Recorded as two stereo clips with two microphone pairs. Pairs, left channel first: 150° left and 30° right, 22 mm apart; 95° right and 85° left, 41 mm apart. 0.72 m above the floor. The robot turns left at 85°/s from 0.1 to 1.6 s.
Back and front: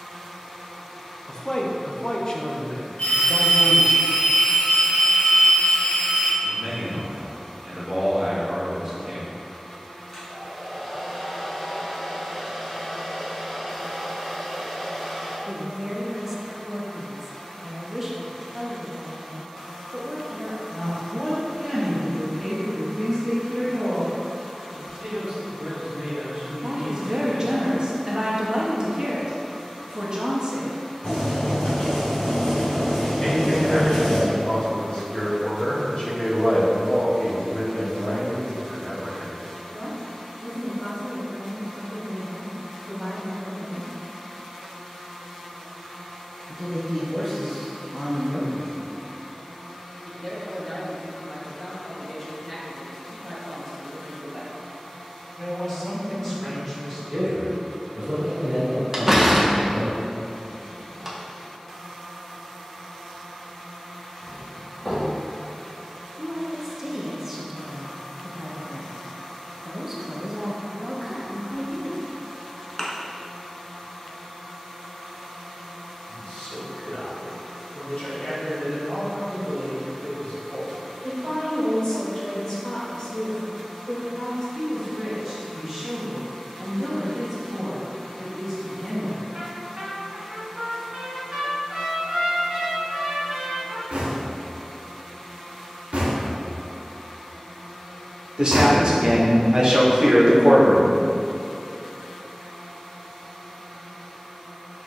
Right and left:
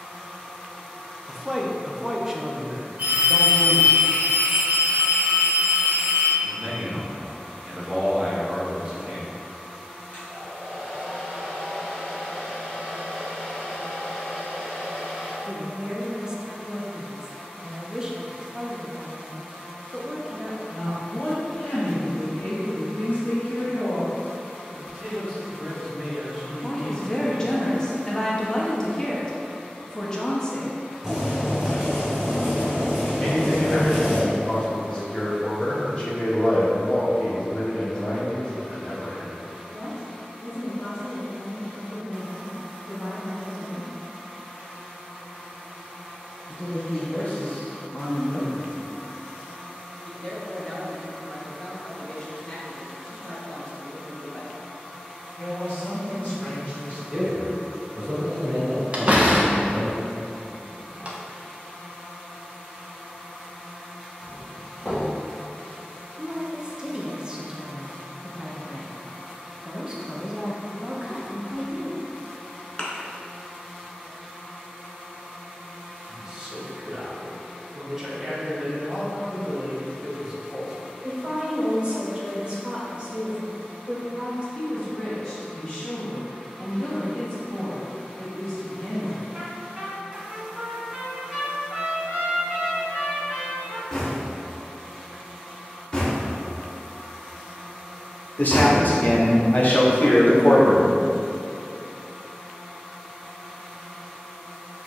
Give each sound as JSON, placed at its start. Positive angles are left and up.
{"t": 1.3, "sound": "a man speaking", "azimuth_deg": 165, "distance_m": 0.5}
{"t": 3.0, "sound": "a phone ringing", "azimuth_deg": 125, "distance_m": 0.7}
{"t": 6.4, "sound": "a man speaking", "azimuth_deg": 30, "distance_m": 1.0}
{"t": 10.1, "sound": "a hair dryer", "azimuth_deg": -135, "distance_m": 1.9}
{"t": 15.5, "sound": "a woman speaking", "azimuth_deg": 40, "distance_m": 0.5}
{"t": 20.7, "sound": "a woman speaking", "azimuth_deg": -90, "distance_m": 1.2}
{"t": 24.7, "sound": "a man speaking", "azimuth_deg": -15, "distance_m": 1.1}
{"t": 26.6, "sound": "a woman speaking", "azimuth_deg": -25, "distance_m": 0.6}
{"t": 31.0, "sound": "boiling", "azimuth_deg": 170, "distance_m": 1.7}
{"t": 33.2, "sound": "a man speaking", "azimuth_deg": -160, "distance_m": 1.2}
{"t": 39.7, "sound": "a woman speaking", "azimuth_deg": -160, "distance_m": 1.9}
{"t": 46.5, "sound": "a man speaking", "azimuth_deg": -135, "distance_m": 0.6}
{"t": 50.0, "sound": "a man speaking", "azimuth_deg": -140, "distance_m": 0.8}
{"t": 55.4, "sound": "a man speaking", "azimuth_deg": -130, "distance_m": 1.9}
{"t": 57.1, "sound": "a man speaking", "azimuth_deg": 15, "distance_m": 1.6}
{"t": 58.9, "sound": "a door slam", "azimuth_deg": 40, "distance_m": 0.6}
{"t": 64.2, "sound": "a doorbell", "azimuth_deg": -120, "distance_m": 1.8}
{"t": 66.2, "sound": "a woman speaking", "azimuth_deg": 40, "distance_m": 0.7}
{"t": 72.8, "sound": "a thud", "azimuth_deg": -145, "distance_m": 0.8}
{"t": 76.1, "sound": "a man speaking", "azimuth_deg": 160, "distance_m": 1.3}
{"t": 81.0, "sound": "a woman speaking", "azimuth_deg": 125, "distance_m": 1.2}
{"t": 84.5, "sound": "a woman speaking", "azimuth_deg": -135, "distance_m": 0.9}
{"t": 89.3, "sound": "a trumpet", "azimuth_deg": 20, "distance_m": 1.2}
{"t": 93.9, "sound": "knocking", "azimuth_deg": -25, "distance_m": 0.6}
{"t": 98.4, "sound": "a man speaking", "azimuth_deg": -65, "distance_m": 0.8}